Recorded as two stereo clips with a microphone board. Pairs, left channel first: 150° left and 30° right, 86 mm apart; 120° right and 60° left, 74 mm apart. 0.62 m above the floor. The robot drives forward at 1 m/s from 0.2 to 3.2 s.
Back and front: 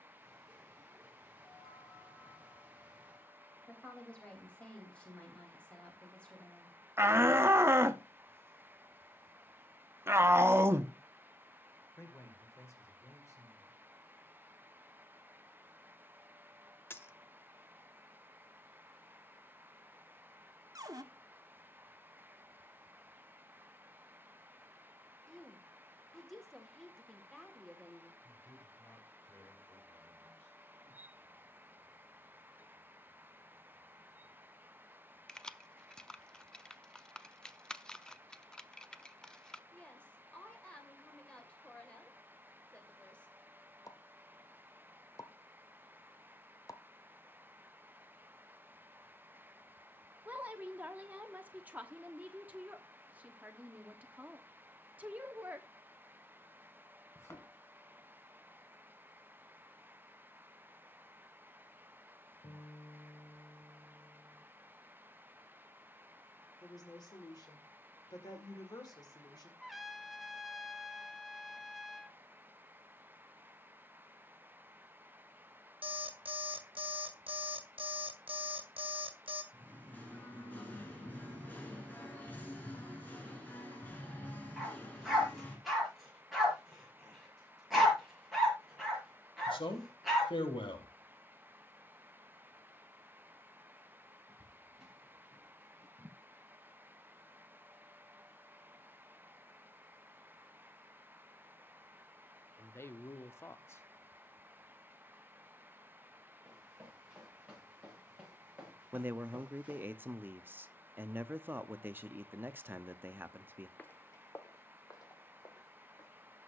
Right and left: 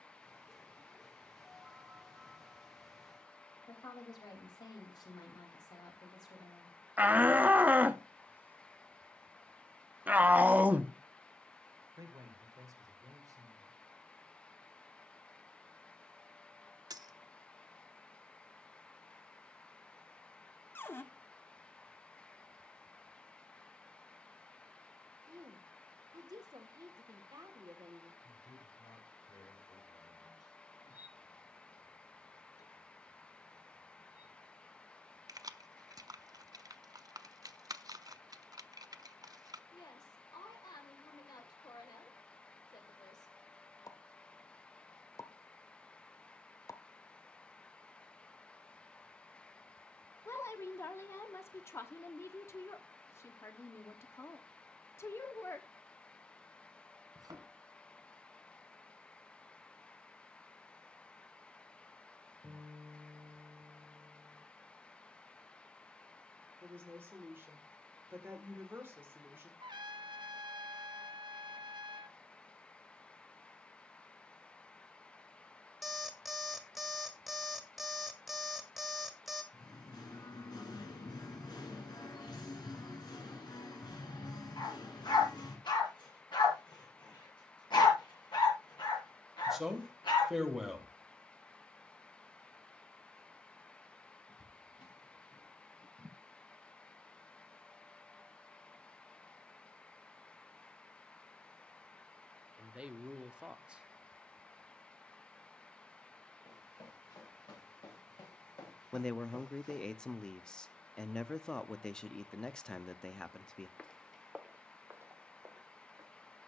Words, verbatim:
Her father was right in saying that she might not excel at Vegas right away. Ah! Oh! Great win. Her face was a brave smile. Hey, I do so hate to think badly of anyone. I did not care for it very much. Yes, I am coming out, Coronel, said the voice. Well, Irene, darling, I must be trotting and leave you to your... She hardly knew what to call it. To your work. There was no solution, but that universal solution. So, farewell. And they rule thoughts. When they were hungry, they ate some leaves, and never thought what they should eat the next time that they happened to be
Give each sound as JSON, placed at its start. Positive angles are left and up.
{"t": 1.4, "sound": "a chime", "azimuth_deg": 140, "distance_m": 2.5}
{"t": 3.7, "sound": "a woman speaking", "azimuth_deg": -135, "distance_m": 3.5}
{"t": 7.0, "sound": "a shout", "azimuth_deg": 5, "distance_m": 0.9}
{"t": 12.0, "sound": "a man speaking", "azimuth_deg": 95, "distance_m": 2.5}
{"t": 16.9, "sound": "a dropped coin", "azimuth_deg": 90, "distance_m": 0.7}
{"t": 20.8, "sound": "a cupboard door", "azimuth_deg": -65, "distance_m": 0.9}
{"t": 25.3, "sound": "a woman speaking", "azimuth_deg": 60, "distance_m": 1.9}
{"t": 28.2, "sound": "a man speaking", "azimuth_deg": -140, "distance_m": 6.0}
{"t": 30.9, "sound": "a squeak", "azimuth_deg": -95, "distance_m": 1.3}
{"t": 35.3, "sound": "keys jangling", "azimuth_deg": 70, "distance_m": 0.6}
{"t": 39.7, "sound": "a woman speaking", "azimuth_deg": -135, "distance_m": 2.5}
{"t": 43.9, "sound": "a pop", "azimuth_deg": -165, "distance_m": 0.9}
{"t": 50.2, "sound": "a woman speaking", "azimuth_deg": -90, "distance_m": 1.2}
{"t": 57.1, "sound": "a thud", "azimuth_deg": 90, "distance_m": 2.0}
{"t": 62.4, "sound": "a guitar", "azimuth_deg": 125, "distance_m": 1.9}
{"t": 66.6, "sound": "a woman speaking", "azimuth_deg": 115, "distance_m": 2.0}
{"t": 69.6, "sound": "a trumpet", "azimuth_deg": 60, "distance_m": 0.7}
{"t": 75.8, "sound": "an alarm clock", "azimuth_deg": -30, "distance_m": 1.5}
{"t": 79.5, "sound": "singing", "azimuth_deg": -140, "distance_m": 2.5}
{"t": 84.6, "sound": "a dog barking", "azimuth_deg": -120, "distance_m": 5.5}
{"t": 89.5, "sound": "a man speaking", "azimuth_deg": 145, "distance_m": 2.5}
{"t": 94.3, "sound": "footsteps", "azimuth_deg": -115, "distance_m": 3.0}
{"t": 96.0, "sound": "a thud", "azimuth_deg": 30, "distance_m": 1.9}
{"t": 102.6, "sound": "a man speaking", "azimuth_deg": 125, "distance_m": 0.6}
{"t": 106.5, "sound": "running footsteps", "azimuth_deg": -105, "distance_m": 5.0}
{"t": 108.9, "sound": "a man speaking", "azimuth_deg": -55, "distance_m": 0.6}
{"t": 113.8, "sound": "footsteps", "azimuth_deg": -170, "distance_m": 0.6}